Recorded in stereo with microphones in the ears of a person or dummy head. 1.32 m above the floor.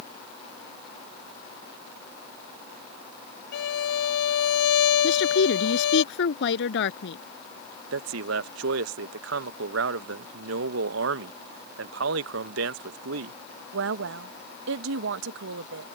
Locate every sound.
3.5 s a violin: 75° left (ahead or behind)
5.0 s a woman speaking: 70° left (ahead or behind)
7.9 s a man speaking: 75° right (ahead or behind)
13.7 s a woman speaking: 75° right (ahead or behind)